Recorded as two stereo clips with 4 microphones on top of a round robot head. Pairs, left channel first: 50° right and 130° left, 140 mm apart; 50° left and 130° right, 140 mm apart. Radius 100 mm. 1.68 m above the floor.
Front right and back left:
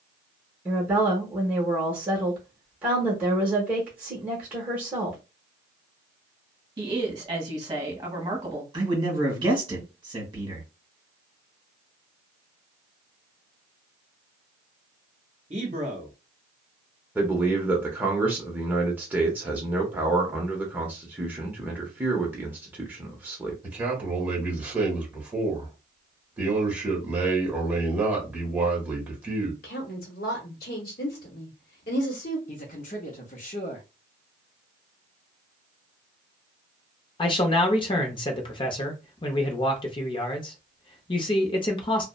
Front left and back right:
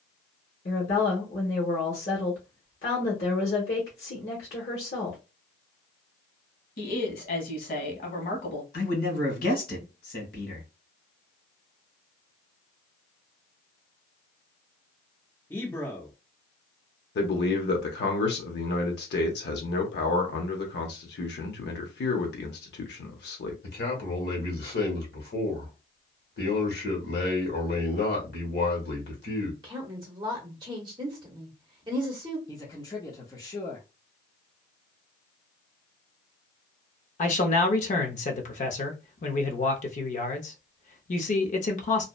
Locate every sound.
0.7 s a woman speaking: 50° left, 1.0 m
6.8 s a woman speaking: 65° left, 1.3 m
8.7 s a man speaking: 70° left, 1.2 m
15.5 s a man speaking: 115° left, 0.6 m
17.1 s a man speaking: 50° left, 0.7 m
23.6 s a man speaking: 50° left, 1.3 m
29.6 s a woman speaking: 65° right, 0.9 m
32.5 s a man speaking: 15° right, 0.5 m
37.2 s a man speaking: 10° left, 0.5 m